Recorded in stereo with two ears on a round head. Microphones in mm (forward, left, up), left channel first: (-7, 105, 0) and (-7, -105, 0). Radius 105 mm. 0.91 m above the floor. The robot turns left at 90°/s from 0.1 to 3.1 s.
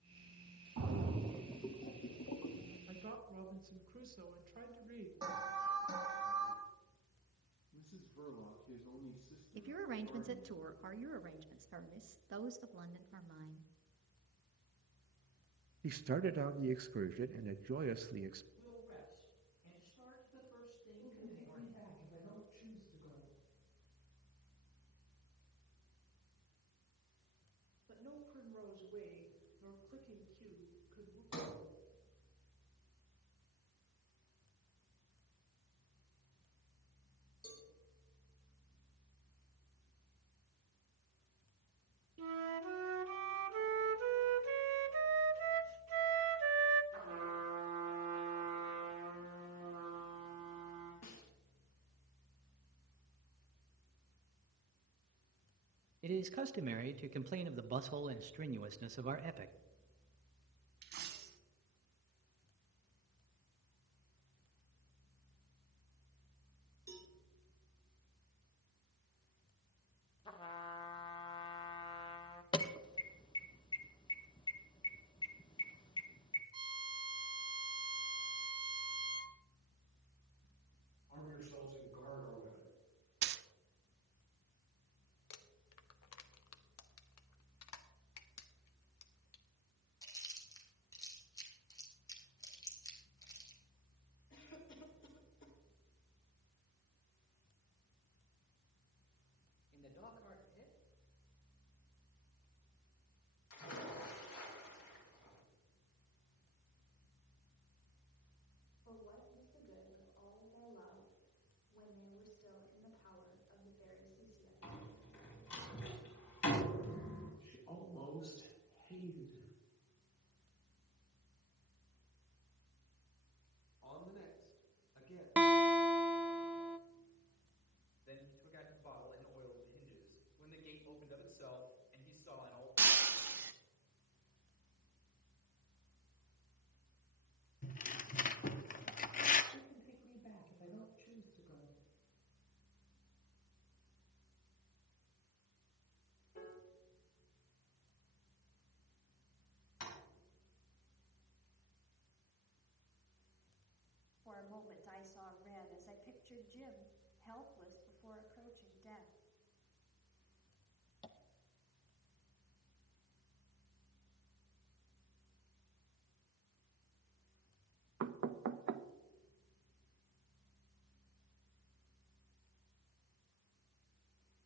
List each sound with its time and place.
0.8 s a splash: 70° right (ahead or behind), 1.1 m; by 2.8 s 70° left (ahead or behind), 1.1 m
2.9 s a woman speaking: 20° right (ahead or behind), 1.6 m; by 5.1 s 35° right (ahead or behind), 1.6 m
5.2 s an alarm: 20° right (ahead or behind), 2 m
7.7 s a man speaking: 55° left (ahead or behind), 1.5 m
9.6 s a woman speaking: 50° right (ahead or behind), 0.9 m
15.8 s a man speaking: 40° right (ahead or behind), 0.5 m
18.6 s a man speaking: 85° left, 7 m
21.0 s a woman speaking: 45° left (ahead or behind), 4.5 m
27.9 s a woman speaking: 40° right (ahead or behind), 4.5 m
31.3 s a sliding door: 75° left (ahead or behind), 5.5 m
37.4 s a cowbell: 20° left (ahead or behind), 3.5 m
42.2 s a flute: 60° right (ahead or behind), 0.7 m
46.9 s a trumpet: 50° right (ahead or behind), 6 m
51.0 s a snare drum: 75° left (ahead or behind), 2 m
56.0 s a man speaking: 30° right (ahead or behind), 0.6 m
60.8 s a dropped coin: 45° right (ahead or behind), 1.0 m
66.9 s a cowbell: 15° left (ahead or behind), 3 m
70.2 s a trumpet: 20° left (ahead or behind), 0.8 m
72.5 s an alarm: 20° left (ahead or behind), 0.7 m
76.5 s a violin: 20° right (ahead or behind), 0.8 m
81.1 s a man speaking: 35° left (ahead or behind), 7 m
83.2 s a dropped coin: 45° right (ahead or behind), 0.6 m
85.3 s crumpling: 70° left (ahead or behind), 0.8 m
90.0 s chewing: 15° left (ahead or behind), 2.5 m
94.3 s a cough: 50° left (ahead or behind), 4 m
99.7 s a man speaking: 40° left (ahead or behind), 3 m
103.5 s a splash: 65° left (ahead or behind), 3 m
108.8 s a woman speaking: 50° left (ahead or behind), 5.5 m
114.6 s a door slam: 65° left (ahead or behind), 5.5 m
117.4 s a woman speaking: 25° left (ahead or behind), 2.5 m
123.8 s a woman speaking: 75° left (ahead or behind), 5.5 m
125.4 s a guitar: 5° right (ahead or behind), 0.7 m
128.1 s a man speaking: 35° left (ahead or behind), 3.5 m
132.8 s breaking glass: 10° right (ahead or behind), 0.6 m
137.6 s tearing paper: 35° left (ahead or behind), 0.7 m
139.5 s a woman speaking: 35° left (ahead or behind), 6.5 m
146.3 s a piano: 40° left (ahead or behind), 1.9 m
149.8 s tapping: 75° left (ahead or behind), 3 m
154.2 s a woman speaking: 10° left (ahead or behind), 2.5 m
161.0 s tapping: 20° left (ahead or behind), 0.6 m
168.0 s knocking: 50° right (ahead or behind), 0.6 m